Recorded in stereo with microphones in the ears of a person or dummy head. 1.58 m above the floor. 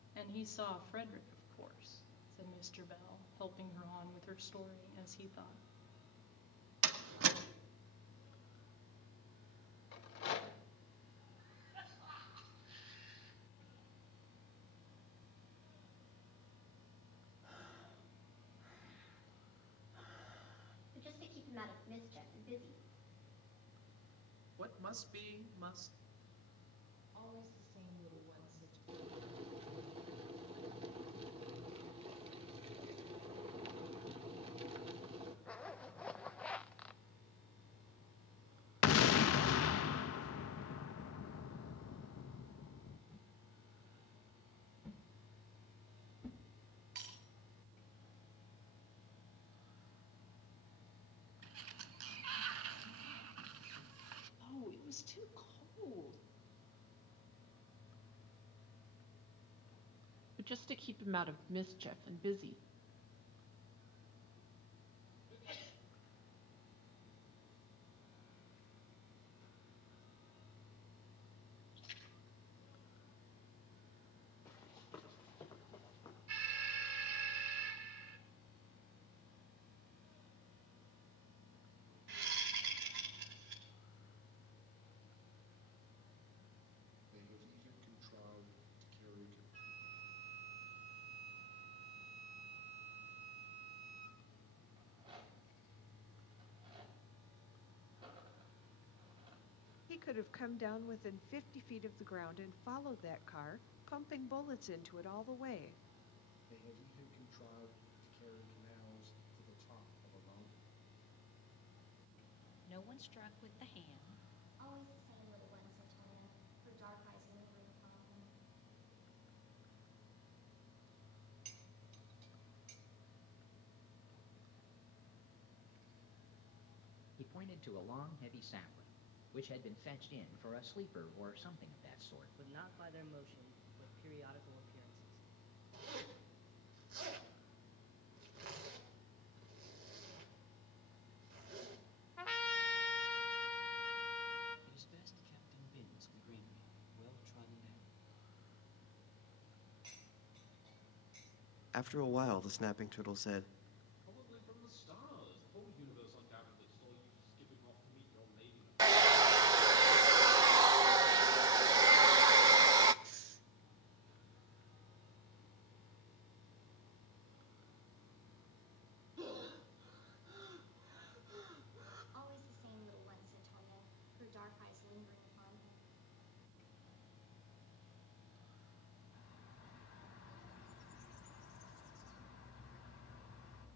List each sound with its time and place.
0.1 s a woman speaking: 50° left (ahead or behind), 1.3 m
6.8 s a door slam: 80° right, 1.8 m
9.9 s a rattle: 65° left (ahead or behind), 2.5 m
11.4 s a cough: 30° right (ahead or behind), 8.5 m
17.4 s a gasp: centre (ahead or behind), 2.5 m
20.9 s a woman speaking: 5° right (ahead or behind), 4.5 m
24.6 s a woman speaking: 85° right, 1.4 m
27.1 s a woman speaking: 85° right, 5.5 m
28.9 s boiling: 30° right (ahead or behind), 1.5 m
35.5 s a zipper: 5° left (ahead or behind), 0.5 m
38.8 s an explosion: 75° left (ahead or behind), 0.7 m
43.1 s a whoosh: centre (ahead or behind), 3.5 m
47.0 s breaking glass: 55° right (ahead or behind), 6 m
51.4 s a sliding door: 70° right (ahead or behind), 0.5 m
54.4 s a woman speaking: 40° left (ahead or behind), 1.4 m
60.4 s a woman speaking: 25° right (ahead or behind), 0.6 m
65.3 s a sneeze: 40° left (ahead or behind), 5 m
71.8 s a splash: 30° left (ahead or behind), 7 m
74.5 s running footsteps: 15° left (ahead or behind), 2 m; by 76.2 s 25° left (ahead or behind), 3 m
76.3 s an alarm: 80° right, 1.8 m
82.1 s a whoosh: 65° right (ahead or behind), 3.5 m
87.1 s a man speaking: 70° right (ahead or behind), 5.5 m
89.5 s a flute: 35° right (ahead or behind), 2.5 m
94.8 s a rattle: 25° right (ahead or behind), 3.5 m
99.9 s a woman speaking: 70° left (ahead or behind), 0.6 m
106.5 s a man speaking: 40° left (ahead or behind), 3.5 m
112.7 s a woman speaking: 35° left (ahead or behind), 1.5 m
114.6 s a woman speaking: 60° right (ahead or behind), 7 m
121.5 s cutlery clinking: 50° right (ahead or behind), 4 m
127.2 s a man speaking: 70° left (ahead or behind), 0.7 m
132.4 s a man speaking: 45° right (ahead or behind), 0.9 m
135.7 s a zipper: 45° right (ahead or behind), 1.8 m
142.2 s a trumpet: 5° left (ahead or behind), 1.3 m
144.7 s a man speaking: 85° left, 3 m
149.8 s cutlery clinking: 25° right (ahead or behind), 8.5 m
151.7 s a man speaking: 65° left (ahead or behind), 0.6 m
154.1 s a man speaking: 70° left (ahead or behind), 3.5 m
158.8 s a hair dryer: 25° right (ahead or behind), 0.5 m
163.0 s breathing: 70° right (ahead or behind), 1.1 m
169.2 s breathing: 20° right (ahead or behind), 1.3 m
172.1 s a woman speaking: 75° right (ahead or behind), 3 m
179.1 s a bird: 75° left (ahead or behind), 6 m